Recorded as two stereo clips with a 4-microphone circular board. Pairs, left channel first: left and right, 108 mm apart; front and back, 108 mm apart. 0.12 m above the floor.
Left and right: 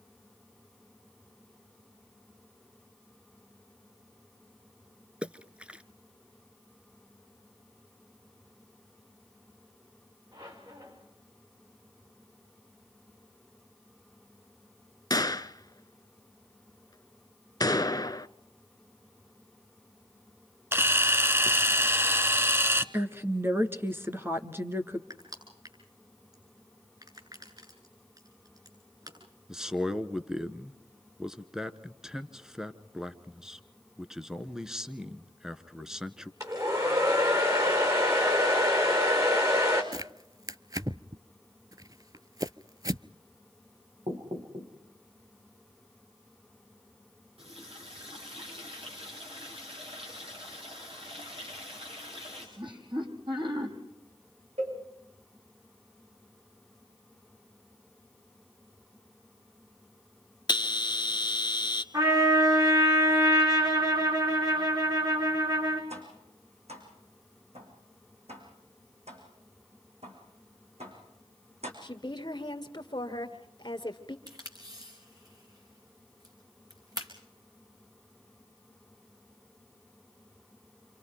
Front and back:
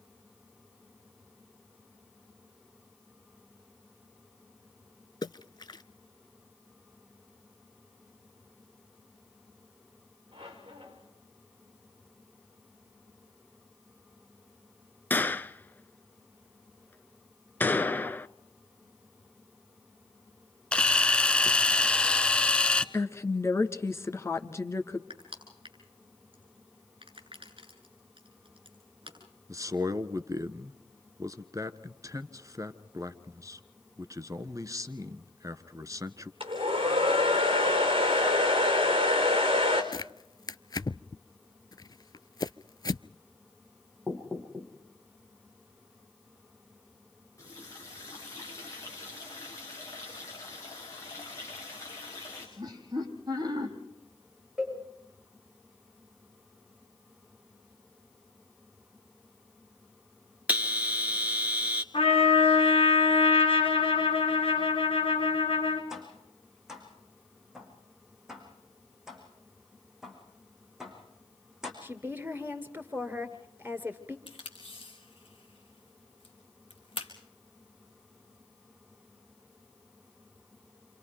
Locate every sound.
5.2 s a splash: 15° right, 0.7 m
10.3 s a squeak: 140° right, 6.5 m
15.1 s a gunshot: 65° left, 0.6 m
20.7 s a camera shutter: 65° right, 1.0 m
22.9 s a woman speaking: 40° right, 1.5 m
25.1 s crushing: 145° right, 9 m
29.5 s a man speaking: 170° right, 1.2 m
36.4 s a hair dryer: 145° right, 4.5 m
39.9 s tearing paper: 45° right, 0.5 m
44.1 s knocking: 95° right, 5 m
47.4 s a running tap: 60° right, 8 m
52.6 s laughter: 130° right, 6 m
54.6 s a cowbell: 95° right, 9 m
60.5 s a bell: 105° left, 1.8 m
61.9 s a trumpet: 35° right, 6 m
65.9 s tapping: 95° right, 6 m
71.8 s a woman speaking: 115° left, 1.9 m
74.3 s tape being pulled: 35° right, 4 m